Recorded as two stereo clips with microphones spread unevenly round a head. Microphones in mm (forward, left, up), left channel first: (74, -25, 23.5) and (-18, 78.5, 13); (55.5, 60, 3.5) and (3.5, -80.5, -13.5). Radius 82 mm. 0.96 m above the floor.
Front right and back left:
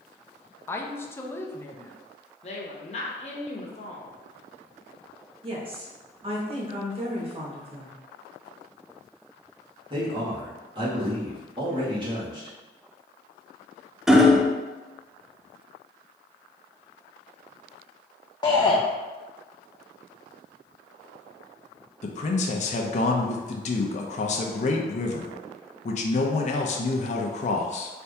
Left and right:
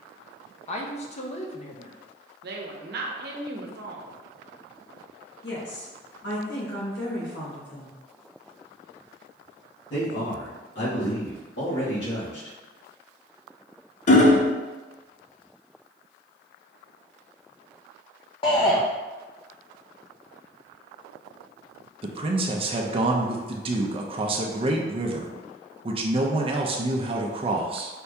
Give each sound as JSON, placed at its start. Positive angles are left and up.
{"t": 0.7, "sound": "a woman speaking", "azimuth_deg": 25, "distance_m": 0.7}
{"t": 2.4, "sound": "a woman speaking", "azimuth_deg": -100, "distance_m": 0.8}
{"t": 5.4, "sound": "a woman speaking", "azimuth_deg": 90, "distance_m": 1.5}
{"t": 9.9, "sound": "a man speaking", "azimuth_deg": 80, "distance_m": 2.0}
{"t": 14.1, "sound": "hammering", "azimuth_deg": 50, "distance_m": 0.5}
{"t": 18.4, "sound": "a shout", "azimuth_deg": 10, "distance_m": 0.6}
{"t": 22.0, "sound": "a man speaking", "azimuth_deg": -75, "distance_m": 0.6}